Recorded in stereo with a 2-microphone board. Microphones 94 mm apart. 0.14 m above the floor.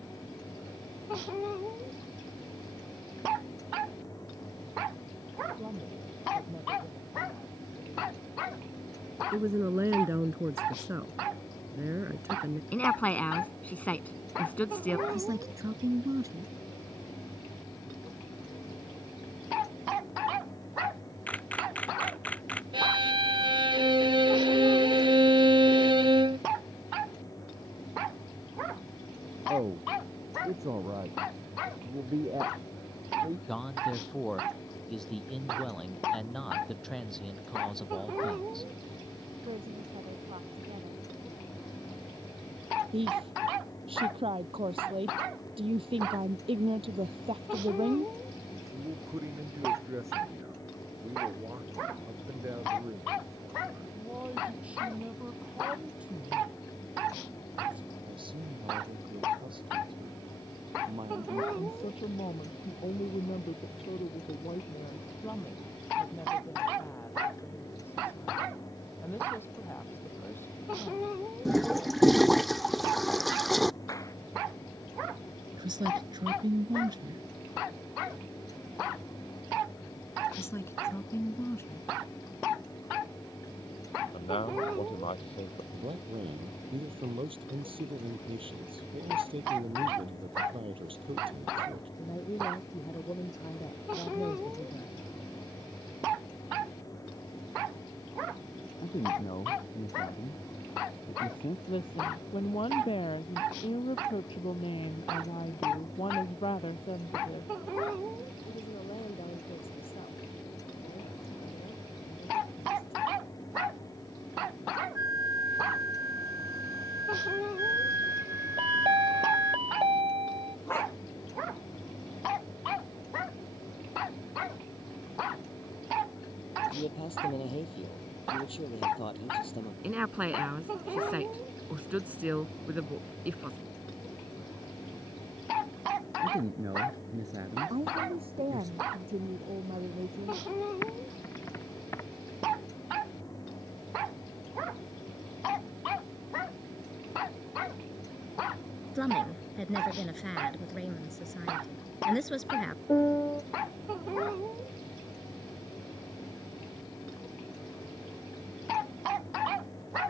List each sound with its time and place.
5.6 s a woman speaking: 15° right (ahead or behind); by 9.0 s 20° left (ahead or behind)
9.3 s a woman speaking: 30° right (ahead or behind)
12.7 s a woman speaking: 15° left (ahead or behind)
15.1 s a woman speaking: 40° right (ahead or behind)
21.3 s a camera shutter: 15° left (ahead or behind)
22.7 s a violin: 60° right (ahead or behind)
29.5 s a man speaking: 40° right (ahead or behind)
33.5 s a man speaking: 5° left (ahead or behind)
39.5 s a woman speaking: 75° right (ahead or behind)
42.9 s a woman speaking: 70° right (ahead or behind)
48.5 s a man speaking: 30° right (ahead or behind)
53.8 s a man speaking: 15° right (ahead or behind)
58.0 s a man speaking: 60° right (ahead or behind)
61.5 s a woman speaking: 80° left
65.2 s a woman speaking: 25° left (ahead or behind)
71.5 s a toilet flushing: centre (ahead or behind)
73.8 s a clap: 35° left (ahead or behind)
75.6 s a woman speaking: 50° right (ahead or behind)
80.3 s a woman speaking: 30° left (ahead or behind)
84.1 s a man speaking: 80° left
85.7 s a man speaking: 70° right (ahead or behind)
92.0 s a woman speaking: 40° left (ahead or behind)
98.8 s a man speaking: 65° left (ahead or behind)
101.7 s a woman speaking: 70° left (ahead or behind)
108.5 s a woman speaking: 80° left
115.0 s a flute: 30° right (ahead or behind)
118.6 s a chime: 80° right
120.7 s a dog barking: 25° left (ahead or behind)
126.7 s a man speaking: 70° left (ahead or behind)
129.8 s a woman speaking: 15° right (ahead or behind)
136.2 s a man speaking: 40° right (ahead or behind)
137.7 s a woman speaking: 80° right
140.8 s typing on a keyboard: 30° left (ahead or behind)
148.9 s a woman speaking: 5° left (ahead or behind)
152.9 s a piano: 25° left (ahead or behind)